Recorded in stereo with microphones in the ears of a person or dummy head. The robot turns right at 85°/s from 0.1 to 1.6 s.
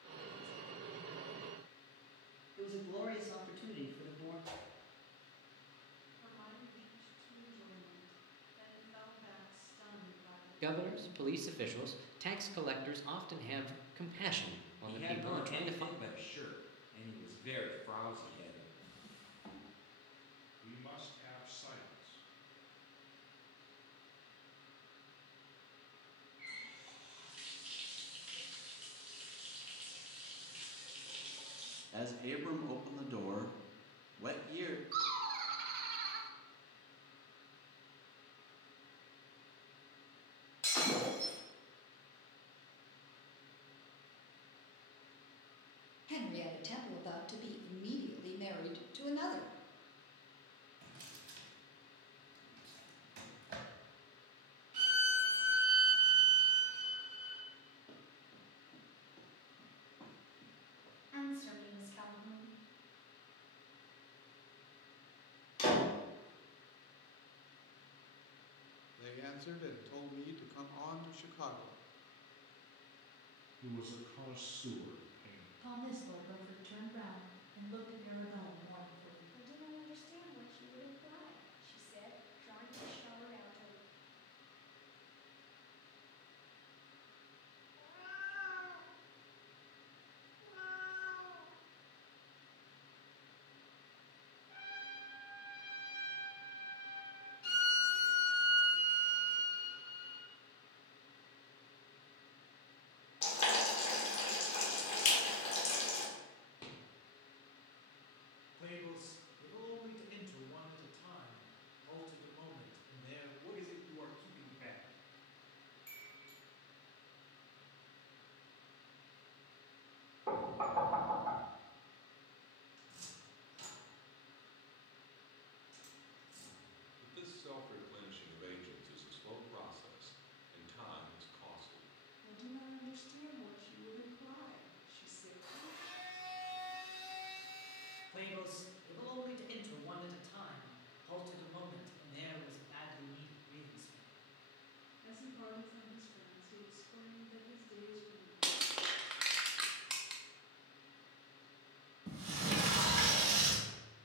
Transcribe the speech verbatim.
It was a glorious opportunity for the born. Governors, police officials, tax collectors often have compassion on he the people and trying to find but a shirt, and he was very frowsy-headed. We must have silence. As Abram opened the door, wet ear. Henrietta Temple about to be immediately married to another. I'm sorry, Miss Calhoun. They answered and told me to come on to Chicago. He was a connoisseur. Upon this, Lord Beaufort turned round and looked at Arabella mournfully. I did not understand what she would imply, she said, drawing the shower out of her. Fables, if only to enter one at a time, halted a moment, and there, what is it you are keeping back? But this self-replenishing of agents is a slow process, and time is costly. I do not understand what she would imply, she said. Quabos, if only to enter one at a time, halted a moment, and there was a badly needed breathing space. As he parted from his friends, he explained that his days were numbered.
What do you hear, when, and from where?
2.6 s a man speaking: 40° left (ahead or behind), 0.7 m
4.5 s a whoosh: 25° right (ahead or behind), 1.4 m
6.2 s a woman speaking: 15° right (ahead or behind), 2 m
10.6 s a man speaking: 45° right (ahead or behind), 0.5 m
14.9 s a man speaking: 40° left (ahead or behind), 0.6 m
18.8 s a drawer: 15° left (ahead or behind), 0.6 m
20.6 s a man speaking: 35° left (ahead or behind), 0.8 m
26.4 s a running tap: 5° right (ahead or behind), 0.8 m
31.9 s a man speaking: 15° right (ahead or behind), 0.5 m
34.9 s laughter: 45° right (ahead or behind), 0.6 m
40.6 s breaking glass: 10° left (ahead or behind), 1.3 m
46.1 s a woman speaking: 35° left (ahead or behind), 0.9 m
50.8 s a drawer: 40° right (ahead or behind), 0.7 m
54.7 s a violin: 45° right (ahead or behind), 1.2 m
57.9 s running footsteps: 5° right (ahead or behind), 1.8 m; by 61.0 s 10° left (ahead or behind), 3.5 m
61.1 s a woman speaking: 15° left (ahead or behind), 2 m
65.6 s a door slam: 30° left (ahead or behind), 1.5 m
69.0 s a man speaking: 70° left (ahead or behind), 0.5 m
73.6 s a man speaking: 40° right (ahead or behind), 0.6 m
75.6 s a woman speaking: 65° right (ahead or behind), 0.8 m
79.3 s a woman speaking: centre (ahead or behind), 1.6 m
82.7 s a gunshot: 50° right (ahead or behind), 1.9 m
87.8 s a cat meowing: 40° left (ahead or behind), 0.5 m
94.5 s a trumpet: 25° left (ahead or behind), 1.5 m
97.4 s a violin: 60° left (ahead or behind), 1.3 m
103.2 s boiling: 35° left (ahead or behind), 1.6 m
105.0 s a clap: 45° left (ahead or behind), 1.0 m
106.6 s a rattle: 15° left (ahead or behind), 1.1 m
108.6 s a man speaking: 60° left (ahead or behind), 0.9 m
113.4 s a man speaking: 5° right (ahead or behind), 1.7 m
115.9 s a chime: 20° left (ahead or behind), 1.5 m
120.3 s knocking: 15° right (ahead or behind), 1.7 m
122.8 s a cupboard door: 40° right (ahead or behind), 1.5 m
127.0 s a man speaking: 30° right (ahead or behind), 0.9 m
132.2 s a woman speaking: 65° left (ahead or behind), 1.4 m
135.4 s a blender: 55° left (ahead or behind), 1.7 m
138.1 s a man speaking: 50° left (ahead or behind), 1.6 m
145.0 s a woman speaking: 45° left (ahead or behind), 0.8 m
148.4 s crushing: 5° right (ahead or behind), 0.6 m
152.1 s a sliding door: 40° right (ahead or behind), 1.1 m